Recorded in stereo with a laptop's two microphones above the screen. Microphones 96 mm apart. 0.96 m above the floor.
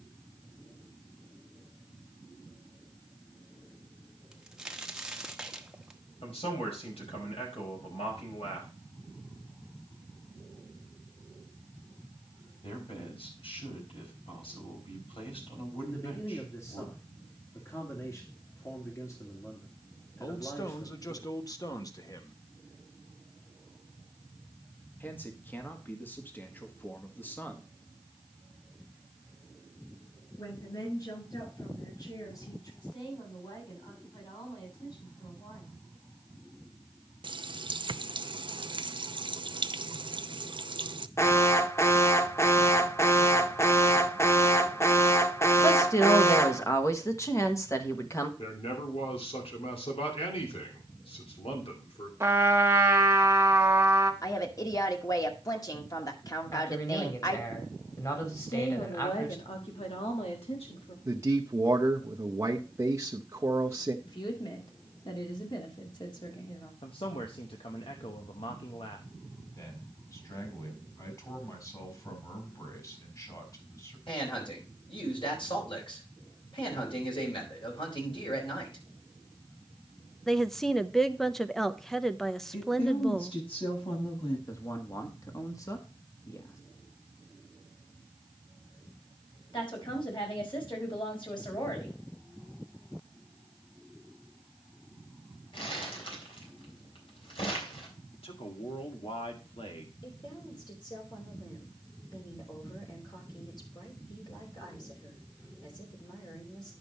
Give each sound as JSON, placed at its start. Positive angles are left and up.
{"t": 4.3, "sound": "a crack", "side_deg": -5, "distance_m": 1.1}
{"t": 6.2, "sound": "a man speaking", "side_deg": 80, "distance_m": 5.5}
{"t": 12.6, "sound": "a man speaking", "side_deg": 75, "distance_m": 4.0}
{"t": 15.8, "sound": "a man speaking", "side_deg": 30, "distance_m": 2.0}
{"t": 20.2, "sound": "a man speaking", "side_deg": 40, "distance_m": 1.0}
{"t": 25.0, "sound": "a man speaking", "side_deg": 20, "distance_m": 1.5}
{"t": 30.4, "sound": "a woman speaking", "side_deg": 45, "distance_m": 7.5}
{"t": 32.8, "sound": "a woman speaking", "side_deg": 50, "distance_m": 6.0}
{"t": 37.2, "sound": "a running tap", "side_deg": -55, "distance_m": 0.5}
{"t": 41.2, "sound": "an alarm", "side_deg": 25, "distance_m": 0.8}
{"t": 45.6, "sound": "a woman speaking", "side_deg": 30, "distance_m": 1.1}
{"t": 48.4, "sound": "a man speaking", "side_deg": 80, "distance_m": 2.5}
{"t": 52.2, "sound": "a trumpet", "side_deg": -25, "distance_m": 0.8}
{"t": 54.2, "sound": "a woman speaking", "side_deg": 40, "distance_m": 1.8}
{"t": 56.5, "sound": "a man speaking", "side_deg": 35, "distance_m": 3.5}
{"t": 58.4, "sound": "a woman speaking", "side_deg": 85, "distance_m": 1.4}
{"t": 61.0, "sound": "a man speaking", "side_deg": -30, "distance_m": 0.6}
{"t": 64.0, "sound": "a woman speaking", "side_deg": 50, "distance_m": 2.5}
{"t": 66.8, "sound": "a man speaking", "side_deg": 65, "distance_m": 0.9}
{"t": 69.5, "sound": "a man speaking", "side_deg": 40, "distance_m": 4.5}
{"t": 74.1, "sound": "a man speaking", "side_deg": 60, "distance_m": 4.5}
{"t": 80.3, "sound": "a woman speaking", "side_deg": 5, "distance_m": 0.5}
{"t": 82.5, "sound": "a woman speaking", "side_deg": 65, "distance_m": 8.0}
{"t": 84.5, "sound": "a man speaking", "side_deg": 35, "distance_m": 1.6}
{"t": 89.5, "sound": "a woman speaking", "side_deg": 55, "distance_m": 5.0}
{"t": 95.5, "sound": "crumpling", "side_deg": 70, "distance_m": 4.0}
{"t": 98.1, "sound": "a man speaking", "side_deg": 75, "distance_m": 1.8}
{"t": 100.0, "sound": "a woman speaking", "side_deg": 50, "distance_m": 3.0}